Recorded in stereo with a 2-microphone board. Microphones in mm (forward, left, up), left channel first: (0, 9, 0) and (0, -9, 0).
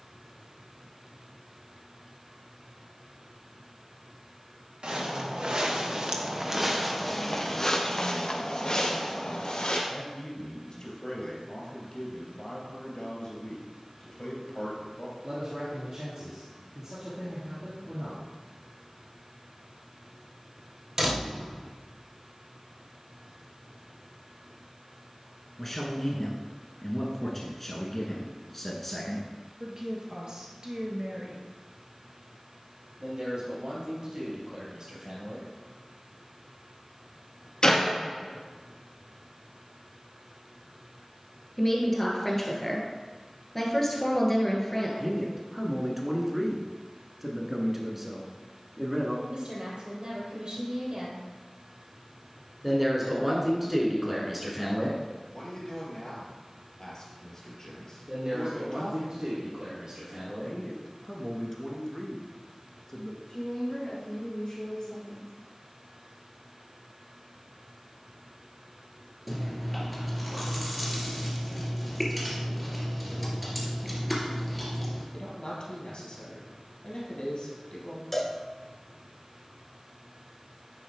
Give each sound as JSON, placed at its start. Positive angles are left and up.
{"t": 4.8, "sound": "footsteps", "side_deg": -70, "distance_m": 2.5}
{"t": 9.9, "sound": "a man speaking", "side_deg": 55, "distance_m": 2.5}
{"t": 15.2, "sound": "a man speaking", "side_deg": -55, "distance_m": 2.5}
{"t": 21.0, "sound": "a door slam", "side_deg": -35, "distance_m": 2.0}
{"t": 25.6, "sound": "a man speaking", "side_deg": 10, "distance_m": 1.1}
{"t": 29.6, "sound": "a woman speaking", "side_deg": -50, "distance_m": 1.9}
{"t": 33.0, "sound": "a man speaking", "side_deg": -50, "distance_m": 3.5}
{"t": 37.6, "sound": "a clap", "side_deg": 45, "distance_m": 1.9}
{"t": 41.6, "sound": "a woman speaking", "side_deg": 10, "distance_m": 1.7}
{"t": 45.0, "sound": "a man speaking", "side_deg": -15, "distance_m": 1.2}
{"t": 49.3, "sound": "a woman speaking", "side_deg": -60, "distance_m": 3.5}
{"t": 52.6, "sound": "a man speaking", "side_deg": -10, "distance_m": 1.7}
{"t": 55.3, "sound": "a man speaking", "side_deg": 30, "distance_m": 3.0}
{"t": 58.1, "sound": "a man speaking", "side_deg": -55, "distance_m": 3.0}
{"t": 60.4, "sound": "a man speaking", "side_deg": 20, "distance_m": 1.4}
{"t": 63.3, "sound": "a woman speaking", "side_deg": 55, "distance_m": 3.5}
{"t": 69.3, "sound": "chewing", "side_deg": 0, "distance_m": 2.0}
{"t": 75.1, "sound": "a man speaking", "side_deg": 60, "distance_m": 2.5}
{"t": 78.1, "sound": "a cowbell", "side_deg": 15, "distance_m": 1.0}